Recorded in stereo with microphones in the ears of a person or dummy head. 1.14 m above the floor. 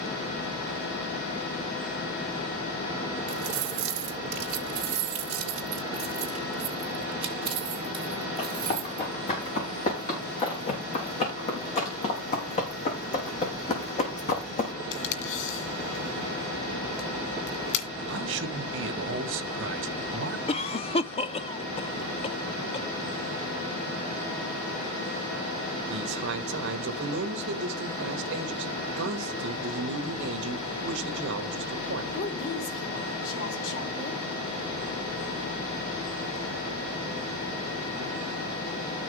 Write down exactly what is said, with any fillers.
These high tides of enormously distant past ages constitute the moving agent which the geologists report. What are these? She asked sharply.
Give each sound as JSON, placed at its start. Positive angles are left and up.
{"t": 3.3, "sound": "keys jangling", "side_deg": -70, "distance_m": 2.0}
{"t": 8.4, "sound": "running footsteps", "side_deg": 30, "distance_m": 8.0}
{"t": 14.9, "sound": "tape being pulled", "side_deg": 65, "distance_m": 2.5}
{"t": 18.1, "sound": "a man speaking", "side_deg": -65, "distance_m": 1.8}
{"t": 20.5, "sound": "a cough", "side_deg": 20, "distance_m": 0.7}
{"t": 25.9, "sound": "a man speaking", "side_deg": -70, "distance_m": 1.5}
{"t": 32.1, "sound": "a woman speaking", "side_deg": 65, "distance_m": 4.0}